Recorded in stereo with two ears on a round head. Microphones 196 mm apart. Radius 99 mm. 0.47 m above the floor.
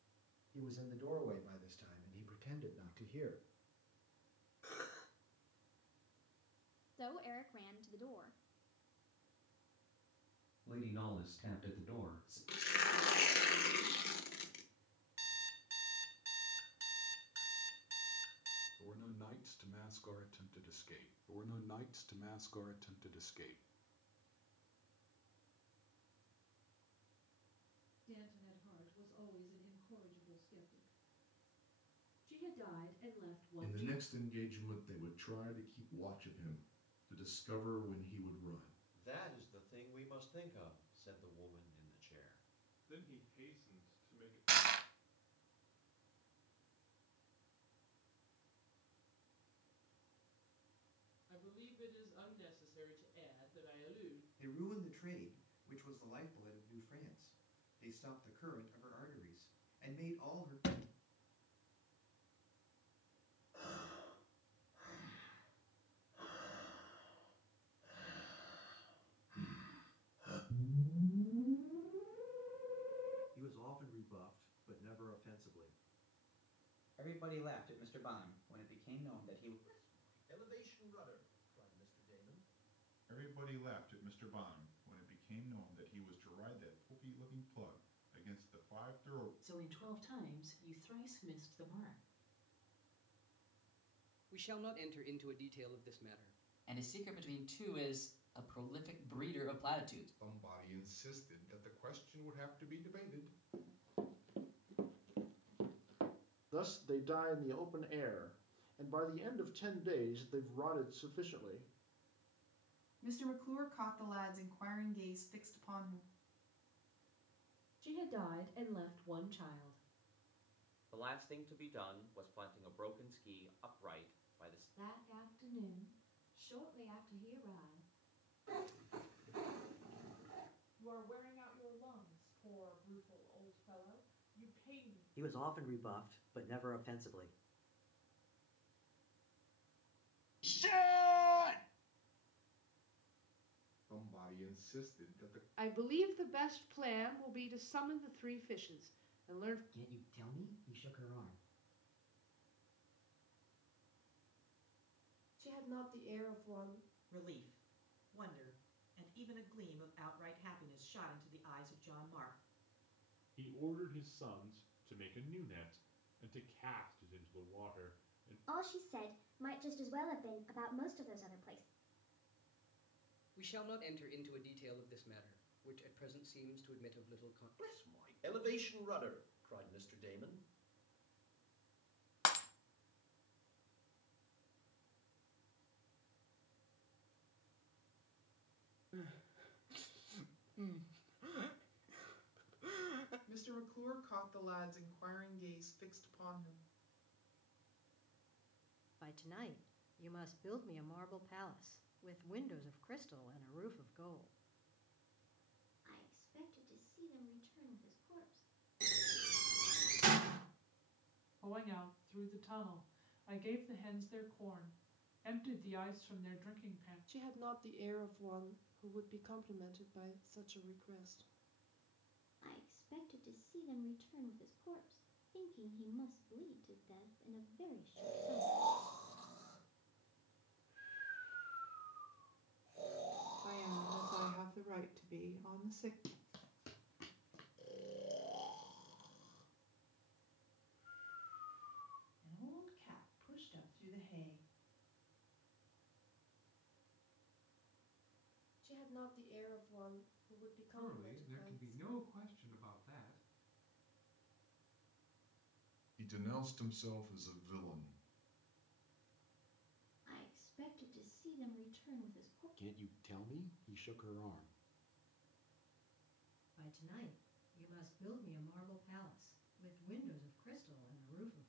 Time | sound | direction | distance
0.5 | a man speaking | 35° right (ahead or behind) | 3 m
4.6 | a cough | 10° left (ahead or behind) | 1.0 m
7.0 | a woman speaking | 20° left (ahead or behind) | 0.7 m
10.7 | a man speaking | 35° left (ahead or behind) | 2.5 m
12.5 | tearing paper | 45° left (ahead or behind) | 1.0 m
15.2 | an alarm clock | 15° right (ahead or behind) | 1.8 m
18.8 | a man speaking | 10° left (ahead or behind) | 1.8 m
21.3 | a man speaking | 15° left (ahead or behind) | 1.0 m
28.1 | a woman speaking | 25° left (ahead or behind) | 4.5 m
32.3 | a woman speaking | 30° left (ahead or behind) | 6 m
33.6 | a man speaking | 35° left (ahead or behind) | 5.5 m
38.9 | a man speaking | 30° left (ahead or behind) | 2 m
42.9 | a man speaking | 10° right (ahead or behind) | 4 m
44.5 | crushing | 40° right (ahead or behind) | 0.6 m
51.3 | a woman speaking | 15° left (ahead or behind) | 5.5 m
54.4 | a man speaking | 40° left (ahead or behind) | 3 m
60.6 | a thud | 50° left (ahead or behind) | 0.8 m
63.5 | a gasp | 10° left (ahead or behind) | 2 m
70.5 | a whoosh | 5° right (ahead or behind) | 6 m
73.3 | a man speaking | centre (ahead or behind) | 4.5 m
77.0 | a man speaking | 15° left (ahead or behind) | 1.8 m
79.6 | a man speaking | 20° left (ahead or behind) | 6 m
83.1 | a man speaking | 35° right (ahead or behind) | 3.5 m
89.4 | a woman speaking | 5° right (ahead or behind) | 5.5 m
94.3 | a man speaking | 35° right (ahead or behind) | 0.8 m
96.7 | a man speaking | 25° left (ahead or behind) | 2 m
100.2 | a man speaking | 45° right (ahead or behind) | 2.5 m
103.5 | running footsteps | 15° right (ahead or behind) | 1.3 m
106.5 | a man speaking | 25° right (ahead or behind) | 1.1 m
113.0 | a woman speaking | 10° right (ahead or behind) | 3 m
117.8 | a woman speaking | 15° right (ahead or behind) | 1.5 m
120.9 | a man speaking | 10° right (ahead or behind) | 1.3 m
124.8 | a woman speaking | 5° right (ahead or behind) | 5 m
128.5 | a cat meowing | 70° right (ahead or behind) | 2 m
130.8 | a woman speaking | 20° left (ahead or behind) | 3.5 m
135.2 | a man speaking | 10° left (ahead or behind) | 1.0 m
140.4 | a shout | 25° left (ahead or behind) | 0.7 m
143.9 | a man speaking | 5° left (ahead or behind) | 5 m
145.6 | a woman speaking | 35° right (ahead or behind) | 1.1 m
149.7 | a man speaking | 5° left (ahead or behind) | 4 m
155.4 | a woman speaking | 15° right (ahead or behind) | 2.0 m
157.1 | a man speaking | 60° right (ahead or behind) | 2.5 m
163.4 | a man speaking | 40° right (ahead or behind) | 1.2 m
168.5 | a woman speaking | 15° right (ahead or behind) | 1.2 m
173.4 | a man speaking | 40° left (ahead or behind) | 1.2 m
177.6 | a man speaking | 35° right (ahead or behind) | 1.9 m
182.2 | breaking glass | 85° left | 0.9 m
188.9 | crying | 25° right (ahead or behind) | 0.6 m
193.3 | a woman speaking | 55° left (ahead or behind) | 1.6 m
199.0 | a woman speaking | 5° left (ahead or behind) | 0.9 m
205.8 | a woman speaking | 5° right (ahead or behind) | 5 m
208.8 | a door slam | 40° right (ahead or behind) | 1.0 m
211.4 | a woman speaking | 5° right (ahead or behind) | 3 m
217.1 | a woman speaking | 30° right (ahead or behind) | 0.9 m
222.4 | a woman speaking | 25° left (ahead or behind) | 0.9 m
228.0 | snoring | 15° right (ahead or behind) | 4 m
233.4 | a woman speaking | 30° right (ahead or behind) | 1.0 m
236.1 | running footsteps | 35° left (ahead or behind) | 1.4 m
237.6 | snoring | 40° left (ahead or behind) | 0.8 m
242.2 | a woman speaking | 40° left (ahead or behind) | 2.5 m
248.6 | a woman speaking | 30° left (ahead or behind) | 2.5 m
250.8 | a man speaking | 20° right (ahead or behind) | 4.5 m
256.0 | a man speaking | 60° right (ahead or behind) | 2 m
260.1 | a woman speaking | 15° left (ahead or behind) | 6 m
262.6 | a man speaking | 30° left (ahead or behind) | 1.0 m
266.6 | a woman speaking | 35° left (ahead or behind) | 5 m